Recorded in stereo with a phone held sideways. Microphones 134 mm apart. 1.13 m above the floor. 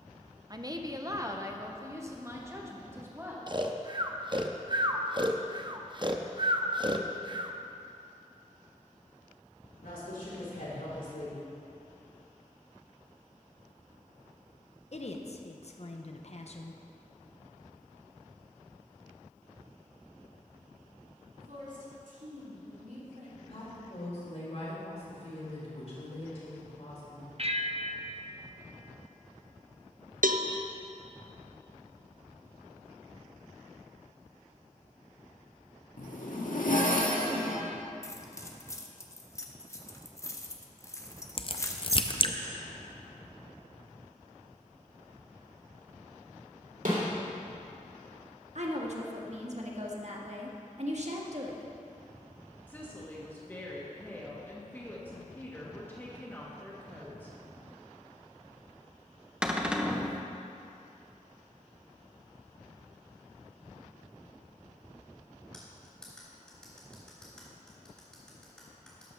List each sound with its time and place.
0.5 s a woman speaking: 30° right (ahead or behind), 0.6 m; by 3.4 s 20° right (ahead or behind), 1.9 m
3.5 s snoring: 35° right (ahead or behind), 0.6 m
9.8 s a woman speaking: 80° left, 4 m
14.9 s a woman speaking: 50° left (ahead or behind), 0.9 m
21.4 s a woman speaking: 70° right (ahead or behind), 3 m
23.4 s a woman speaking: 50° left (ahead or behind), 4 m
27.4 s a bell: 45° right (ahead or behind), 0.6 m
30.2 s a cowbell: 85° right, 0.6 m
36.0 s a zipper: 75° left (ahead or behind), 1.3 m
38.0 s keys jangling: 20° left (ahead or behind), 0.8 m
41.4 s a crack: 40° left (ahead or behind), 0.5 m
46.9 s a snare drum: 80° right, 3 m
48.5 s a woman speaking: 55° right (ahead or behind), 1.5 m
52.7 s a woman speaking: 15° left (ahead or behind), 1.5 m
59.4 s a cupboard door: 5° right (ahead or behind), 0.8 m
65.5 s cutlery clinking: 5° left (ahead or behind), 3 m